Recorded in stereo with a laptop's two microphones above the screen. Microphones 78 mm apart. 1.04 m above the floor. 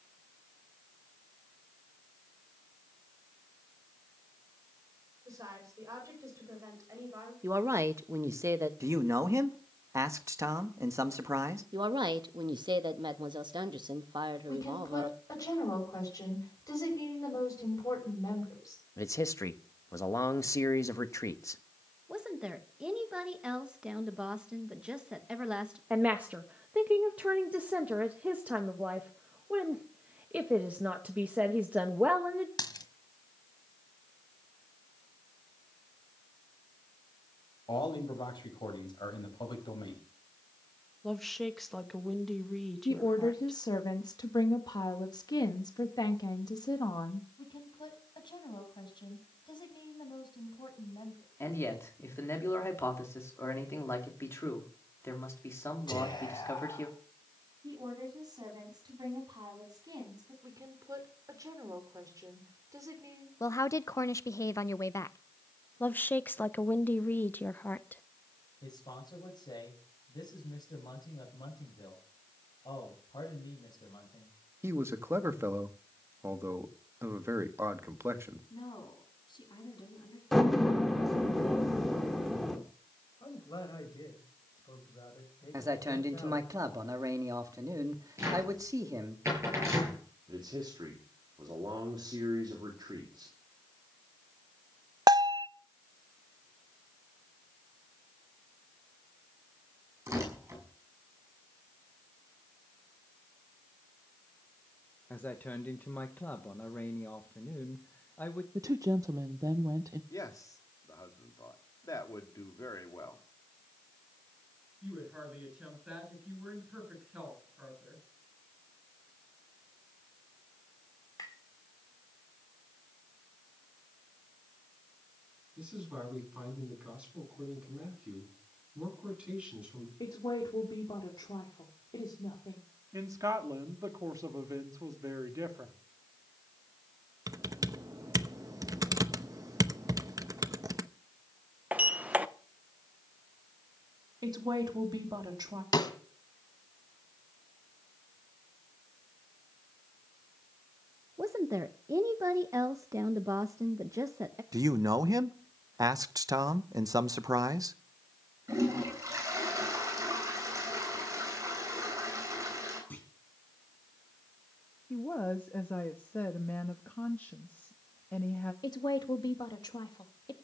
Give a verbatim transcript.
You are right when you say that. Do you know him? Asked Tom in some surprise. You are right when you say that Mademoiselle Stangerson fired her we revolver. Can put a general question designating the most important members. Its history was a long series of retreats. Wasn't there anybody else down to Boston but just that everlasting... And Master, thinking of turning dissenter at his time of life, when, if it is not to be said he's done well in it... All LibriVox recordings are in the public domain. Love shakes like a windy reed. He ordered his servants to bring a pile of skins for Thankan to sit on. We can put a general question designating the most important members. And yet, if the nebular hypothesis or anything like it be true, there must be some law to be discovered here. He ordered his servants to bring a pile of skins. We can put a general question designating... Well, how did Cornish behave on your way back? Love shakes like a windy reed, your heart. His sponsor would say, this is Mister Munting of Muntingville. Oh, pardon me, Mister Munting. He was a clever fellow, although of a very odd complexion. No, she either doesn't understand. I'm glad I did. Spoke about it. As I turned into my club on a rainy afternoon, I would see him. Its history was a long series of retreats. As I turned into my club on a rainy afternoon, I would... The two gentlemen then went in... Yes, the husband thought, that would do very well. You would hardly attempt that if you were in perfect health, Arthur. This is why we find in the Gospel according to Matthew more quotations from... Its weight will be but a trifle. It is nothing. In Scotland, the course of events was very different. Its weight will be but a trifle. Wasn't there anybody else down to Boston but just that... Do you know him? Asked Tom in some surprise. He was, as I have said, a man of conscience, and he had... Its weight will be but a trifle. It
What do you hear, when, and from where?
5.2 s a woman speaking: 45° right (ahead or behind), 5.5 m; by 7.3 s 40° right (ahead or behind), 6.5 m
7.4 s a woman speaking: 35° right (ahead or behind), 1.3 m
8.8 s a man speaking: 40° right (ahead or behind), 1.1 m
11.7 s a woman speaking: 75° right (ahead or behind), 1.2 m
14.5 s a woman speaking: 45° left (ahead or behind), 5.5 m
19.0 s a man speaking: 45° left (ahead or behind), 1.1 m
22.1 s a woman speaking: 15° right (ahead or behind), 1.4 m
25.9 s a woman speaking: 20° right (ahead or behind), 1.2 m
32.6 s a dropped coin: 60° left (ahead or behind), 1.7 m
37.7 s a man speaking: 80° left, 5.5 m
41.0 s a woman speaking: 5° left (ahead or behind), 1.4 m
42.9 s a woman speaking: 60° left (ahead or behind), 1.0 m
47.4 s a woman speaking: 90° left, 6 m
51.4 s a man speaking: 35° left (ahead or behind), 3 m
55.9 s whispering: 75° left (ahead or behind), 5 m
57.6 s a woman speaking: 60° right (ahead or behind), 7.5 m
60.4 s a woman speaking: 50° right (ahead or behind), 3 m
63.4 s a woman speaking: 40° left (ahead or behind), 0.6 m
65.8 s a woman speaking: 25° left (ahead or behind), 0.7 m
68.6 s a man speaking: 65° left (ahead or behind), 5.5 m
74.6 s a man speaking: 35° right (ahead or behind), 1.6 m
78.5 s a woman speaking: 80° left, 7 m
80.3 s a door slam: centre (ahead or behind), 1.8 m
83.2 s a man speaking: 60° left (ahead or behind), 4.5 m
85.5 s a man speaking: 50° right (ahead or behind), 1.5 m
88.2 s a cupboard door: 40° right (ahead or behind), 7.5 m
90.3 s a man speaking: 65° right (ahead or behind), 3 m
95.1 s a bell: 60° right (ahead or behind), 0.6 m
100.1 s tearing paper: 40° right (ahead or behind), 6 m
105.1 s a man speaking: 25° left (ahead or behind), 1.1 m
108.5 s a woman speaking: 45° right (ahead or behind), 0.8 m
110.1 s a man speaking: 50° left (ahead or behind), 2.5 m
114.8 s a woman speaking: 15° right (ahead or behind), 9.5 m
121.2 s tapping: 50° left (ahead or behind), 3 m
125.6 s a man speaking: 20° right (ahead or behind), 9 m
130.0 s a woman speaking: 70° left (ahead or behind), 2.5 m
132.9 s a man speaking: 50° right (ahead or behind), 1.6 m
137.3 s typing on a keyboard: 50° right (ahead or behind), 0.7 m
141.7 s a sliding door: 20° right (ahead or behind), 0.8 m
144.2 s a woman speaking: 60° right (ahead or behind), 2.5 m
145.7 s a snare drum: 65° left (ahead or behind), 2.0 m
151.2 s a woman speaking: 45° right (ahead or behind), 0.5 m
154.5 s a man speaking: 50° right (ahead or behind), 0.8 m
158.5 s a toilet flushing: 45° right (ahead or behind), 4 m
162.9 s a clunk: 20° left (ahead or behind), 2.5 m
164.9 s a woman speaking: 25° left (ahead or behind), 1.1 m
168.6 s a woman speaking: 65° left (ahead or behind), 2 m